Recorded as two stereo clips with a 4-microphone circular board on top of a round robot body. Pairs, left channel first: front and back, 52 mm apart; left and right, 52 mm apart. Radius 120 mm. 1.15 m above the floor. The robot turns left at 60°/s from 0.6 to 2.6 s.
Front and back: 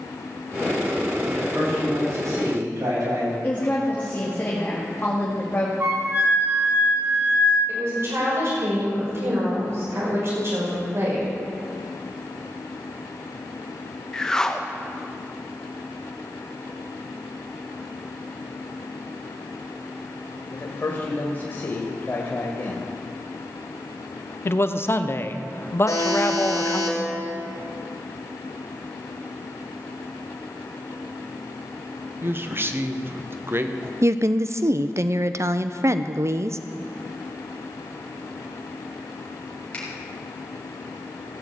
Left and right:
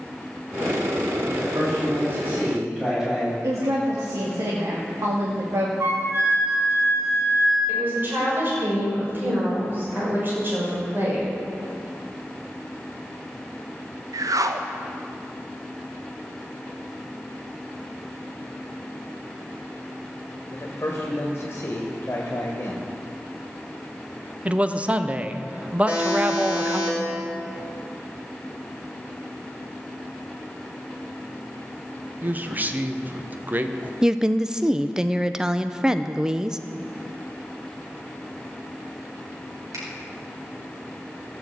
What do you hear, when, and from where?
1.2 s a man speaking: 90° right, 6.5 m; by 3.3 s 170° right, 6.5 m
3.4 s a woman speaking: 60° right, 2.5 m
5.8 s a flute: 130° right, 4 m
7.7 s a woman speaking: 140° right, 5.5 m
14.1 s a whoosh: 80° right, 0.5 m
20.5 s a man speaking: 55° left, 2 m
24.4 s a man speaking: 30° right, 1.0 m
25.9 s a buzzer: 20° right, 3.5 m
32.2 s a man speaking: 140° right, 1.3 m
34.0 s a woman speaking: 165° right, 0.6 m
39.7 s a finger snap: 70° right, 4.5 m